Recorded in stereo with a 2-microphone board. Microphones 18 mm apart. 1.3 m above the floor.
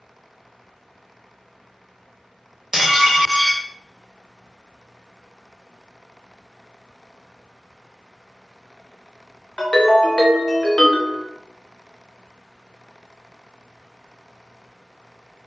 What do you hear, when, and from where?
2.7 s dishes clattering: 30° right (ahead or behind), 0.6 m
9.6 s a ringtone: 55° left (ahead or behind), 0.6 m